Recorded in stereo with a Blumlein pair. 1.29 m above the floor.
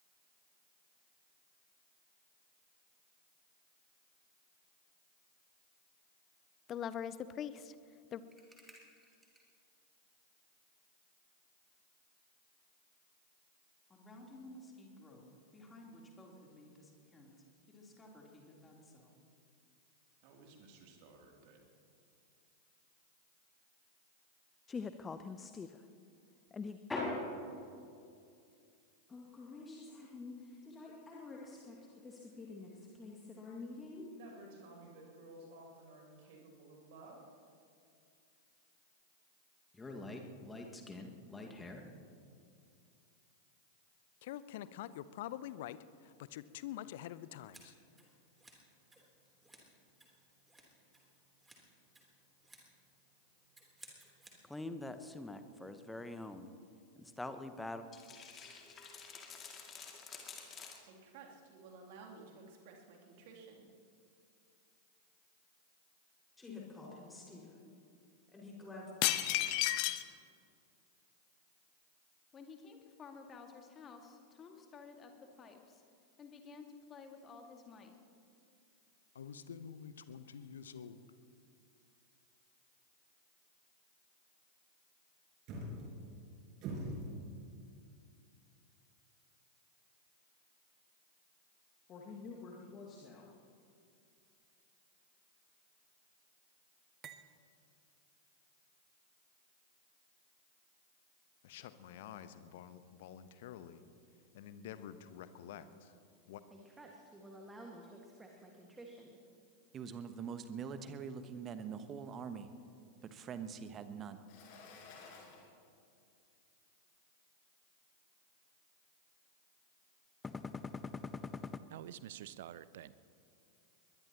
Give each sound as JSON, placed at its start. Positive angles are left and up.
{"t": 6.7, "sound": "a woman speaking", "azimuth_deg": 30, "distance_m": 0.7}
{"t": 8.3, "sound": "a rattle", "azimuth_deg": -10, "distance_m": 3.5}
{"t": 13.9, "sound": "a woman speaking", "azimuth_deg": 15, "distance_m": 3.5}
{"t": 20.2, "sound": "a man speaking", "azimuth_deg": -45, "distance_m": 3.0}
{"t": 24.7, "sound": "a woman speaking", "azimuth_deg": 15, "distance_m": 0.6}
{"t": 26.9, "sound": "hammering", "azimuth_deg": 10, "distance_m": 5.5}
{"t": 29.1, "sound": "a woman speaking", "azimuth_deg": 15, "distance_m": 2.0}
{"t": 34.1, "sound": "a woman speaking", "azimuth_deg": -50, "distance_m": 7.0}
{"t": 39.7, "sound": "a man speaking", "azimuth_deg": 10, "distance_m": 1.9}
{"t": 44.2, "sound": "a man speaking", "azimuth_deg": 55, "distance_m": 0.6}
{"t": 47.5, "sound": "scissors", "azimuth_deg": -10, "distance_m": 3.5}
{"t": 54.4, "sound": "a man speaking", "azimuth_deg": 5, "distance_m": 1.1}
{"t": 57.9, "sound": "frying", "azimuth_deg": 25, "distance_m": 2.5}
{"t": 60.9, "sound": "a woman speaking", "azimuth_deg": -50, "distance_m": 3.0}
{"t": 66.4, "sound": "a woman speaking", "azimuth_deg": 10, "distance_m": 5.5}
{"t": 69.0, "sound": "dishes clattering", "azimuth_deg": 45, "distance_m": 0.8}
{"t": 72.3, "sound": "a woman speaking", "azimuth_deg": 25, "distance_m": 2.0}
{"t": 79.2, "sound": "a man speaking", "azimuth_deg": 70, "distance_m": 0.8}
{"t": 85.5, "sound": "a thud", "azimuth_deg": -40, "distance_m": 4.5}
{"t": 91.9, "sound": "a woman speaking", "azimuth_deg": 30, "distance_m": 2.0}
{"t": 97.0, "sound": "cutlery clinking", "azimuth_deg": -25, "distance_m": 1.0}
{"t": 101.4, "sound": "a man speaking", "azimuth_deg": 55, "distance_m": 1.0}
{"t": 106.5, "sound": "a woman speaking", "azimuth_deg": -10, "distance_m": 1.8}
{"t": 109.7, "sound": "a man speaking", "azimuth_deg": -30, "distance_m": 1.1}
{"t": 114.3, "sound": "a sliding door", "azimuth_deg": 45, "distance_m": 4.0}
{"t": 120.2, "sound": "a gunshot", "azimuth_deg": 15, "distance_m": 0.6}
{"t": 121.7, "sound": "a man speaking", "azimuth_deg": -55, "distance_m": 0.5}